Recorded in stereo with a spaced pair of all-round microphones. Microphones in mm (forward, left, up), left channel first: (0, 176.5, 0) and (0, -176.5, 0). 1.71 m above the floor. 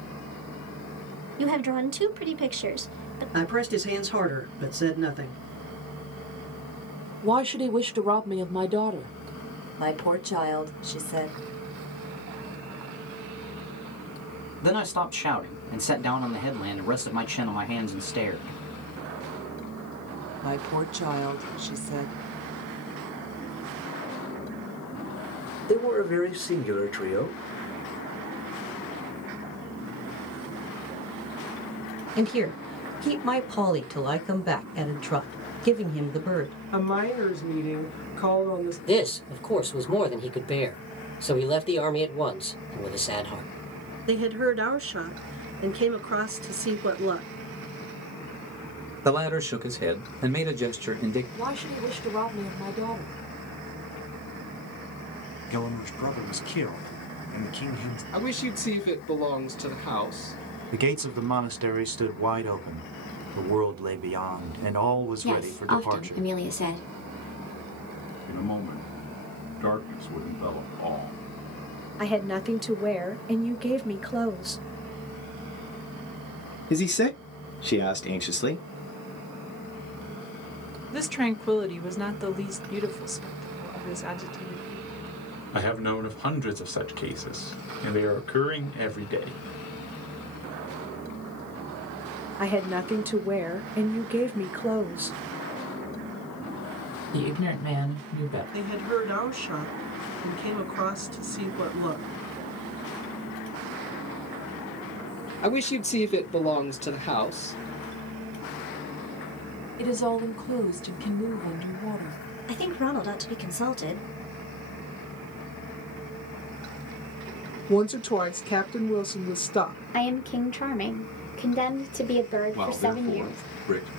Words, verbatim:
You have drawn two pretty pictures. I pressed his hands harder, but said nothing. Why should he wish to rob me of my daughter? My poor child, she said. Then I stopped shouting and sat down on the headland and rested my chin on my hands and stared. My poor child, she said. They were a very singular trio. And here, keep my Polly till I come back, added Trot, giving him the bird. A miners' meeting called on this... This, of course, was more than he could bear, so he left the army at once, and with a sad heart. They had heard our shot, and came across to see what luck. The latter shook his head, and made a gesture indicating... Why should he wish to rob me of my daughter? Gillimer's brother was killed, and the king had... I wish you'd see if it belongs to the house. The gates of the monastery stood wide open. The world lay beyond, and all was yes, ready for departure. Often, Amelia said. In a moment, darkness would envelop all. I had nothing to wear, and you gave me clothes. Is he sick? She asked anxiously. This tranquility was not the least beautiful spectacle of his agitated youth. I have known of hundreds of such cases, and they are occurring every day. I had nothing to wear, and you gave me clothes. The ignorant man knew better. They had heard our shot, and came across to see what looked. I wish you'd see if it belongs to the house. It is all enclosed and can move underwater. I think Ronald ought to be consulted. Once or twice, Captain Wilson was stopped. I am King Charming, condemned to be a bird While for seven years. Brick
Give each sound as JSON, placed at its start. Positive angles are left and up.
{"t": 1.4, "sound": "a woman speaking", "side_deg": -65, "distance_m": 0.5}
{"t": 3.3, "sound": "a man speaking", "side_deg": -30, "distance_m": 0.8}
{"t": 7.2, "sound": "a woman speaking", "side_deg": -15, "distance_m": 0.6}
{"t": 9.8, "sound": "a woman speaking", "side_deg": 70, "distance_m": 1.0}
{"t": 14.6, "sound": "a man speaking", "side_deg": 60, "distance_m": 1.1}
{"t": 20.4, "sound": "a woman speaking", "side_deg": -60, "distance_m": 0.6}
{"t": 25.7, "sound": "a man speaking", "side_deg": 35, "distance_m": 0.9}
{"t": 32.2, "sound": "a woman speaking", "side_deg": 0, "distance_m": 1.2}
{"t": 36.7, "sound": "a woman speaking", "side_deg": 55, "distance_m": 1.4}
{"t": 38.9, "sound": "a man speaking", "side_deg": 15, "distance_m": 1.0}
{"t": 44.1, "sound": "a woman speaking", "side_deg": -40, "distance_m": 0.5}
{"t": 49.0, "sound": "a man speaking", "side_deg": -10, "distance_m": 0.8}
{"t": 51.4, "sound": "a woman speaking", "side_deg": 0, "distance_m": 1.2}
{"t": 55.5, "sound": "a man speaking", "side_deg": 65, "distance_m": 0.7}
{"t": 58.1, "sound": "a man speaking", "side_deg": 60, "distance_m": 0.9}
{"t": 60.7, "sound": "a man speaking", "side_deg": -70, "distance_m": 0.7}
{"t": 65.2, "sound": "a woman speaking", "side_deg": 50, "distance_m": 1.2}
{"t": 68.3, "sound": "a man speaking", "side_deg": 70, "distance_m": 1.0}
{"t": 72.0, "sound": "a woman speaking", "side_deg": 0, "distance_m": 0.7}
{"t": 76.7, "sound": "a man speaking", "side_deg": 30, "distance_m": 0.5}
{"t": 80.9, "sound": "a woman speaking", "side_deg": 0, "distance_m": 0.7}
{"t": 85.5, "sound": "a man speaking", "side_deg": 75, "distance_m": 1.3}
{"t": 92.4, "sound": "a woman speaking", "side_deg": -5, "distance_m": 0.7}
{"t": 97.1, "sound": "a woman speaking", "side_deg": 60, "distance_m": 1.3}
{"t": 98.5, "sound": "a woman speaking", "side_deg": -50, "distance_m": 0.8}
{"t": 105.4, "sound": "a man speaking", "side_deg": 20, "distance_m": 0.7}
{"t": 109.8, "sound": "a woman speaking", "side_deg": 70, "distance_m": 0.9}
{"t": 112.5, "sound": "a woman speaking", "side_deg": 40, "distance_m": 1.1}
{"t": 117.7, "sound": "a woman speaking", "side_deg": 15, "distance_m": 0.6}
{"t": 119.9, "sound": "a woman speaking", "side_deg": 20, "distance_m": 1.0}
{"t": 122.5, "sound": "a man speaking", "side_deg": 60, "distance_m": 0.8}